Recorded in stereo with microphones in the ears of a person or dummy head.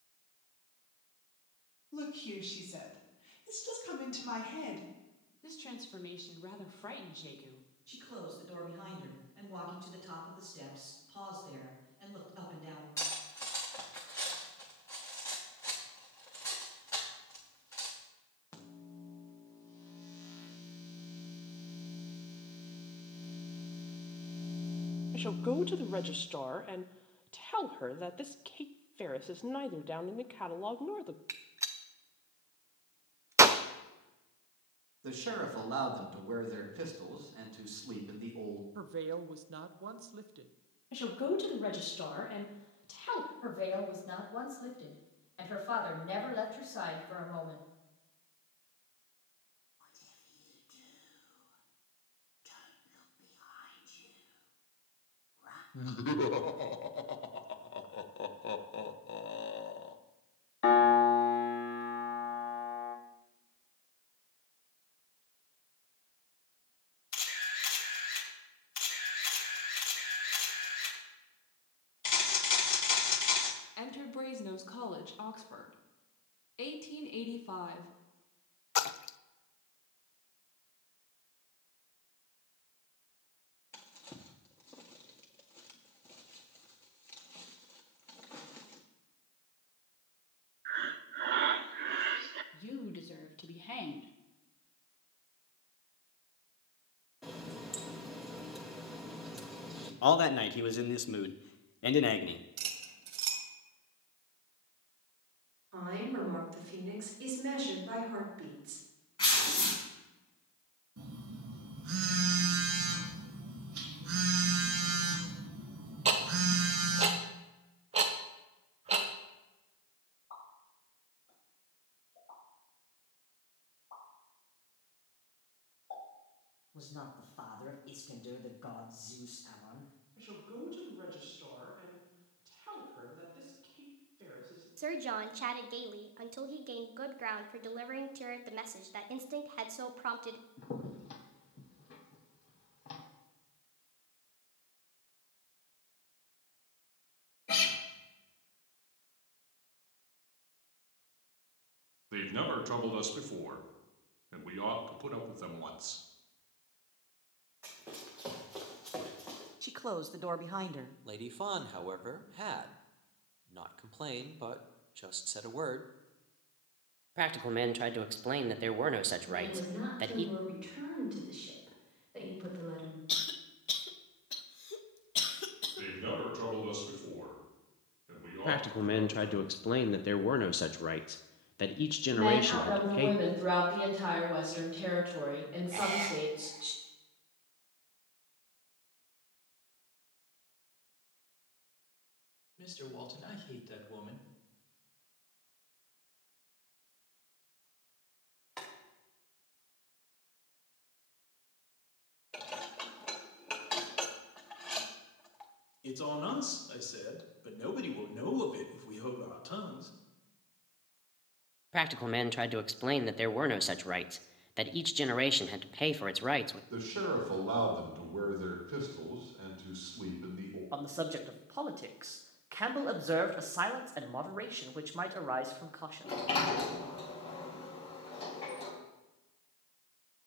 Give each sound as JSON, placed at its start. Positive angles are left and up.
{"t": 1.9, "sound": "a woman speaking", "side_deg": 25, "distance_m": 3.5}
{"t": 5.4, "sound": "a woman speaking", "side_deg": 25, "distance_m": 1.6}
{"t": 7.9, "sound": "a man speaking", "side_deg": -10, "distance_m": 6.5}
{"t": 13.0, "sound": "cutlery clinking", "side_deg": 20, "distance_m": 1.2}
{"t": 18.5, "sound": "a microwave", "side_deg": 20, "distance_m": 1.6}
{"t": 25.1, "sound": "a woman speaking", "side_deg": 0, "distance_m": 0.7}
{"t": 31.3, "sound": "a gunshot", "side_deg": -10, "distance_m": 0.5}
{"t": 35.0, "sound": "a man speaking", "side_deg": -55, "distance_m": 2.0}
{"t": 38.8, "sound": "a woman speaking", "side_deg": -65, "distance_m": 1.0}
{"t": 40.9, "sound": "a woman speaking", "side_deg": 70, "distance_m": 1.7}
{"t": 43.4, "sound": "a woman speaking", "side_deg": 80, "distance_m": 5.5}
{"t": 49.8, "sound": "whispering", "side_deg": 65, "distance_m": 0.9}
{"t": 55.7, "sound": "laughter", "side_deg": 55, "distance_m": 1.2}
{"t": 60.6, "sound": "a piano", "side_deg": 60, "distance_m": 1.9}
{"t": 67.1, "sound": "a camera shutter", "side_deg": 45, "distance_m": 3.0}
{"t": 73.8, "sound": "a woman speaking", "side_deg": 65, "distance_m": 1.5}
{"t": 78.8, "sound": "a splash", "side_deg": 80, "distance_m": 0.5}
{"t": 83.7, "sound": "a drawer", "side_deg": 10, "distance_m": 1.7}
{"t": 90.7, "sound": "breathing", "side_deg": -55, "distance_m": 0.6}
{"t": 92.5, "sound": "a woman speaking", "side_deg": 35, "distance_m": 1.2}
{"t": 97.2, "sound": "a running tap", "side_deg": -5, "distance_m": 1.1}
{"t": 100.0, "sound": "a man speaking", "side_deg": 70, "distance_m": 0.8}
{"t": 102.6, "sound": "cutlery clinking", "side_deg": -65, "distance_m": 2.0}
{"t": 105.7, "sound": "a woman speaking", "side_deg": -50, "distance_m": 5.0}
{"t": 109.2, "sound": "tearing paper", "side_deg": 35, "distance_m": 4.5}
{"t": 111.0, "sound": "a phone buzzing", "side_deg": -65, "distance_m": 4.0}
{"t": 116.0, "sound": "ticking", "side_deg": -25, "distance_m": 1.0}
{"t": 120.3, "sound": "a pop", "side_deg": 65, "distance_m": 6.0}
{"t": 126.7, "sound": "a man speaking", "side_deg": 80, "distance_m": 1.4}
{"t": 130.2, "sound": "a woman speaking", "side_deg": -15, "distance_m": 4.0}
{"t": 134.8, "sound": "a woman speaking", "side_deg": -35, "distance_m": 0.8}
{"t": 140.6, "sound": "a crack", "side_deg": 55, "distance_m": 2.5}
{"t": 147.5, "sound": "a guitar", "side_deg": 50, "distance_m": 5.5}
{"t": 152.1, "sound": "a man speaking", "side_deg": -60, "distance_m": 1.6}
{"t": 157.6, "sound": "running footsteps", "side_deg": -5, "distance_m": 4.0}
{"t": 159.6, "sound": "a man speaking", "side_deg": -10, "distance_m": 0.5}
{"t": 161.1, "sound": "a man speaking", "side_deg": -35, "distance_m": 0.6}
{"t": 167.2, "sound": "a man speaking", "side_deg": -45, "distance_m": 0.6}
{"t": 169.3, "sound": "a woman speaking", "side_deg": 0, "distance_m": 7.0}
{"t": 173.1, "sound": "a cough", "side_deg": 70, "distance_m": 1.3}
{"t": 175.8, "sound": "a man speaking", "side_deg": -40, "distance_m": 6.0}
{"t": 178.4, "sound": "a man speaking", "side_deg": 40, "distance_m": 0.6}
{"t": 182.1, "sound": "a woman speaking", "side_deg": 0, "distance_m": 4.0}
{"t": 185.7, "sound": "a squeak", "side_deg": -25, "distance_m": 0.8}
{"t": 192.6, "sound": "a man speaking", "side_deg": 45, "distance_m": 5.5}
{"t": 198.6, "sound": "boiling", "side_deg": 10, "distance_m": 3.0}
{"t": 202.3, "sound": "dishes clattering", "side_deg": 0, "distance_m": 2.0}
{"t": 205.8, "sound": "a man speaking", "side_deg": 85, "distance_m": 3.0}
{"t": 211.7, "sound": "a man speaking", "side_deg": -5, "distance_m": 0.6}
{"t": 216.7, "sound": "a man speaking", "side_deg": -85, "distance_m": 2.0}
{"t": 220.7, "sound": "a man speaking", "side_deg": -10, "distance_m": 1.0}
{"t": 226.0, "sound": "a sliding door", "side_deg": 35, "distance_m": 2.0}